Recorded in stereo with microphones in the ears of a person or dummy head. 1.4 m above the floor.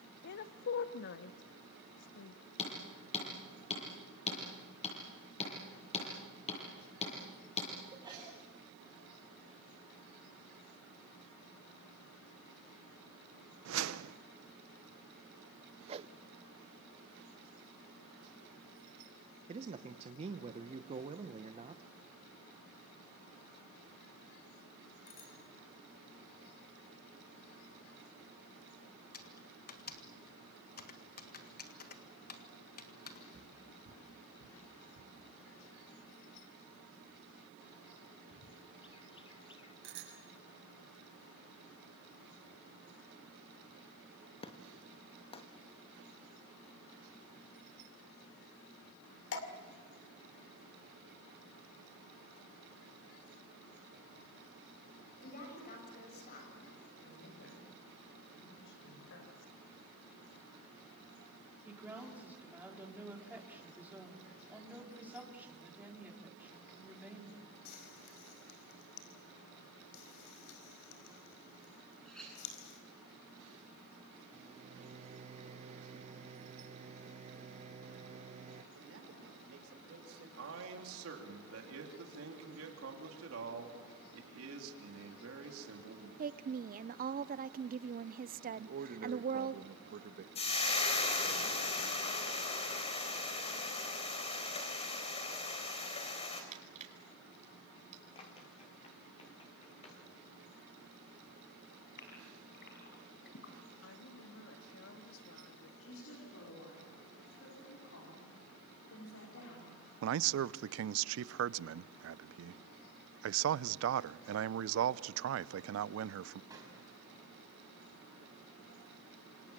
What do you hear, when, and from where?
0.2 s a woman speaking: 60° left (ahead or behind), 0.8 m
2.6 s hammering: 30° left (ahead or behind), 8 m
7.9 s a sneeze: 25° right (ahead or behind), 4 m
13.7 s a whoosh: 80° right, 0.9 m
15.9 s a whoosh: 35° right (ahead or behind), 0.6 m
19.5 s a man speaking: 35° right (ahead or behind), 0.9 m
25.1 s a bicycle bell: 40° left (ahead or behind), 4 m
29.1 s typing on a keyboard: 50° left (ahead or behind), 1.6 m
33.3 s footsteps: 35° right (ahead or behind), 3 m; by 35.2 s 65° right (ahead or behind), 4 m
38.3 s a bird: 30° left (ahead or behind), 1.1 m
39.8 s a bicycle bell: 60° right (ahead or behind), 7 m
44.4 s an explosion: 30° left (ahead or behind), 1.3 m
49.3 s dripping: 70° left (ahead or behind), 2 m
55.2 s a woman speaking: 50° left (ahead or behind), 7 m
57.0 s a woman speaking: 65° left (ahead or behind), 7 m
61.6 s a woman speaking: 10° right (ahead or behind), 4.5 m
67.7 s frying: 75° left (ahead or behind), 5 m
72.0 s a clink: 5° left (ahead or behind), 9.5 m
74.3 s a microwave: 40° right (ahead or behind), 0.6 m
78.7 s a man speaking: 90° right, 5.5 m
80.4 s a man speaking: 80° right, 3.5 m
86.2 s a woman speaking: 45° right (ahead or behind), 0.7 m
88.6 s a man speaking: 50° right (ahead or behind), 1.2 m
90.3 s frying: 35° left (ahead or behind), 3.5 m
96.5 s crushing: 45° right (ahead or behind), 4.5 m
98.2 s running footsteps: 25° left (ahead or behind), 6 m; by 100.0 s 30° left (ahead or behind), 7 m
102.0 s a gasp: 55° left (ahead or behind), 4.5 m
103.8 s a woman speaking: 75° left (ahead or behind), 2.5 m
105.8 s a woman speaking: 80° left, 4.5 m
110.0 s a man speaking: 70° right (ahead or behind), 0.6 m
116.5 s a squeak: 15° right (ahead or behind), 3.5 m